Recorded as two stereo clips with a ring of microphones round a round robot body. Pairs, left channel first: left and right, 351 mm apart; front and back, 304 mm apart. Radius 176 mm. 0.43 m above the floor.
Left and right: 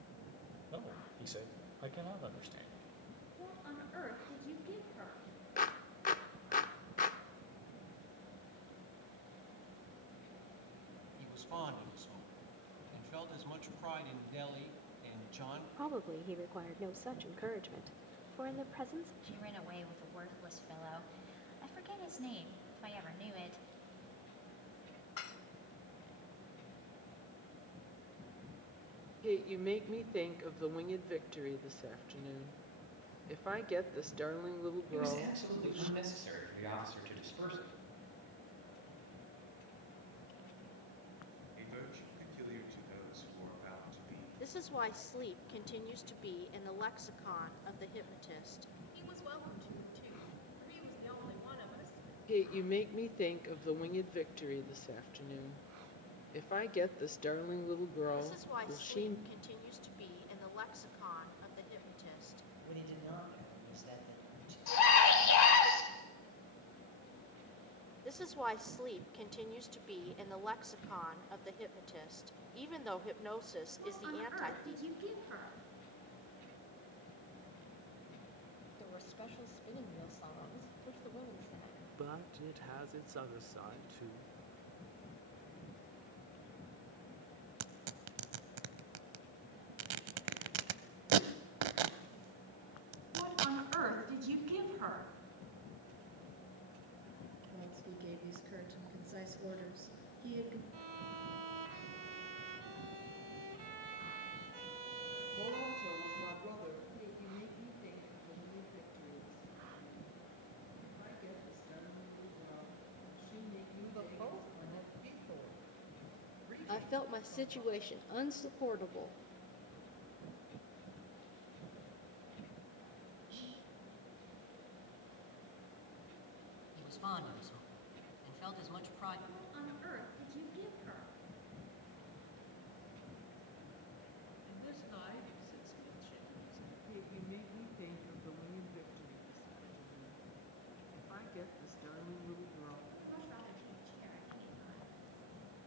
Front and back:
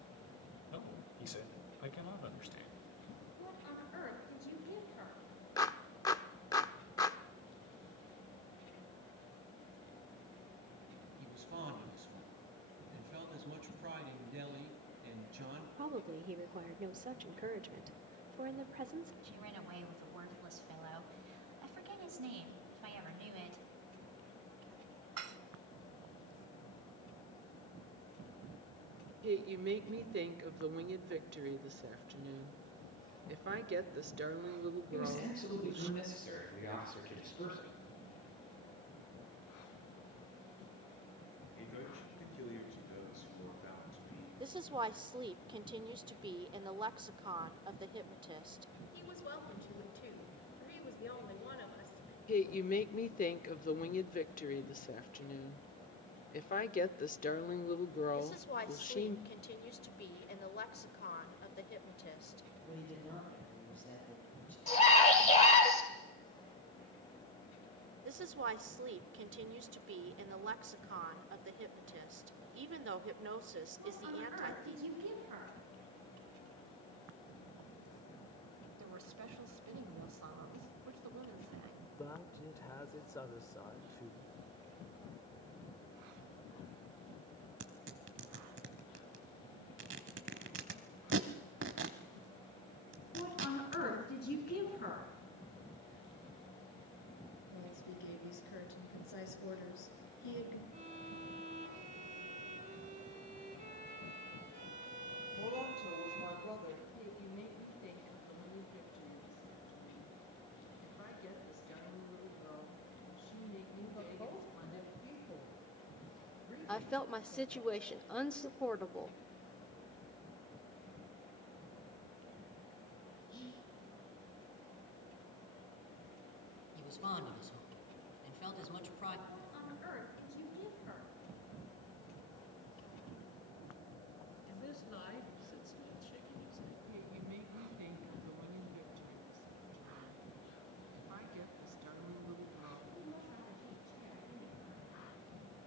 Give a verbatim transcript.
No, he said, I cannot understand. What on earth did you give her? He was fond of his food, and felt as much pride in Delhi and John. Probably he required no such encouragement, for in the presence... She ran away with a worthless fellow. I forget his name, if I ever knew it. Kate, you make me think of the winged victory this afternoon. If I get this darling little girl... It was absolutely unnecessary for the officer to disperse it. A notion peculiar to those who are about to be. This is why sleep continues to be in the lexicon of the hypnotist. He was welcome to it too, for he was the only one of us. Kate, you make me think of the winged victory this afternoon. If I get this darling little girl... This is why sleep she... continues to be in the lexicon of the hypnotist. What he did not know was that which... Yes! This is why sleep continues to be in the lexicon of the hypnotist, even though hypnosis is the antithesis. You give her. There were special spinning wheel songs, which the women sang. But it has its other side, too. What on earth did you give her? Wronsky gave these curt and concise orders. He had... Moronto was my brother. Yet you make me think of the winged victory this afternoon. If I get this darling little girl, she make me think of undefeatable. I felt my situation unsupportable. He was fond of his home, and felt as much pride... What on earth did you give her? In this life, sensible changes. You, you make me think of the winged victory this afternoon. If I get this darling little girl...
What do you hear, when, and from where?
0.7 s a man speaking: 15° right, 2 m
3.4 s a woman speaking: 5° left, 7 m
5.6 s a clap: 65° left, 0.7 m
11.2 s a man speaking: 120° right, 3 m
15.8 s a woman speaking: 170° right, 1.0 m
19.2 s a woman speaking: 175° right, 3 m
25.2 s dishes clattering: 140° left, 1.3 m
29.2 s a woman speaking: 175° right, 1.1 m
34.9 s a man speaking: 70° right, 9 m
41.6 s a man speaking: 60° right, 7.5 m
44.4 s a woman speaking: 120° left, 0.8 m
48.9 s a woman speaking: 55° left, 5.5 m
52.3 s a woman speaking: 40° left, 0.9 m
58.2 s a woman speaking: 50° left, 1.8 m
62.6 s a man speaking: 85° right, 8.5 m
64.7 s a scream: 60° left, 2 m
68.0 s a woman speaking: straight behind, 1.1 m
73.8 s a woman speaking: 145° right, 6 m
78.8 s a woman speaking: 160° left, 2.5 m
82.0 s a man speaking: 75° right, 0.9 m
87.6 s tearing paper: 120° right, 0.9 m
93.1 s a woman speaking: 65° right, 5.5 m
97.5 s a woman speaking: 25° right, 6 m
100.7 s a violin: 110° right, 3 m
105.3 s a woman speaking: 20° right, 7.5 m
107.0 s a woman speaking: 25° left, 4 m
113.8 s a woman speaking: 75° right, 2.5 m
116.7 s a woman speaking: 80° left, 0.9 m
123.3 s whispering: 80° right, 2.5 m
126.8 s a man speaking: 60° left, 4.5 m
129.3 s a woman speaking: 30° right, 6.5 m
134.5 s a man speaking: 40° left, 6.5 m
136.9 s a woman speaking: 175° left, 3.5 m
142.9 s a woman speaking: 80° right, 7.5 m